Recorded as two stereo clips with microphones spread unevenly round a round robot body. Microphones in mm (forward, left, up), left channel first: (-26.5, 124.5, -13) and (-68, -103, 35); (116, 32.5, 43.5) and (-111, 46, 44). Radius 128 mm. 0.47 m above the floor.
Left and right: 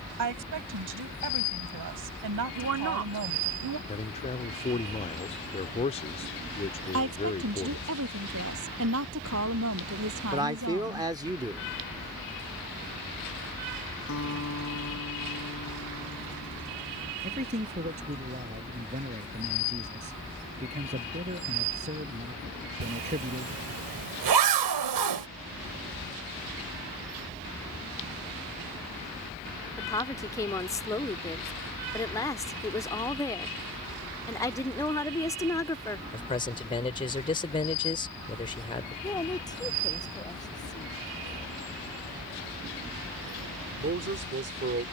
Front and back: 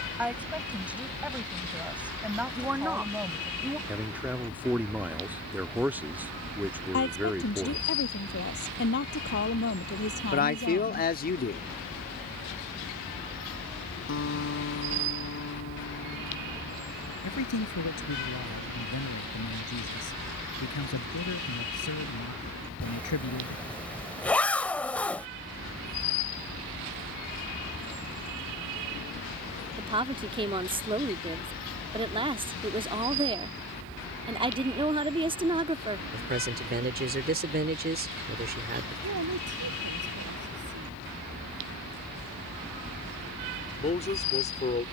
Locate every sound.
0.2 s a woman speaking: 100° right
2.5 s a woman speaking: 105° right
3.9 s a man speaking: 100° left
6.9 s a woman speaking: 55° right
10.3 s a man speaking: 20° right
14.1 s a guitar: 35° left
17.2 s a man speaking: 35° right
22.8 s a zipper: 90° right
29.8 s a woman speaking: 125° left
36.1 s a man speaking: 135° left
39.0 s a woman speaking: 155° left
43.8 s a man speaking: 55° right